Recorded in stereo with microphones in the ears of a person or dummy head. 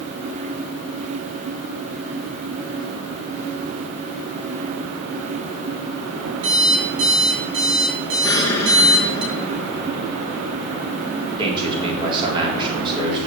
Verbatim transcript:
Changes made by some actions. There's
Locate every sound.
6.4 s an alarm clock: 70° right (ahead or behind), 3.5 m
8.2 s an explosion: 20° left (ahead or behind), 2 m
11.4 s a man speaking: 25° right (ahead or behind), 3.5 m